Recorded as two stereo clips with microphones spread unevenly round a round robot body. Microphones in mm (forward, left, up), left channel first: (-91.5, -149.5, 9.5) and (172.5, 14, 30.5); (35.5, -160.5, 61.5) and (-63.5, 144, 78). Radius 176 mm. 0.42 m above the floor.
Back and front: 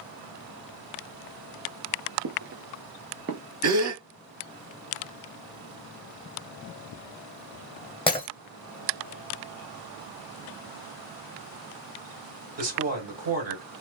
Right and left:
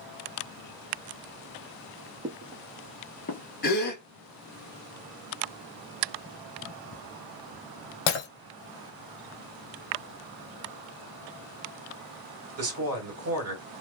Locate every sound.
2.2 s footsteps: 55° left, 0.7 m; by 3.4 s 20° right, 0.7 m
3.6 s a gasp: 10° right, 1.1 m
8.1 s breaking glass: 75° right, 1.2 m
12.6 s a woman speaking: 70° left, 1.4 m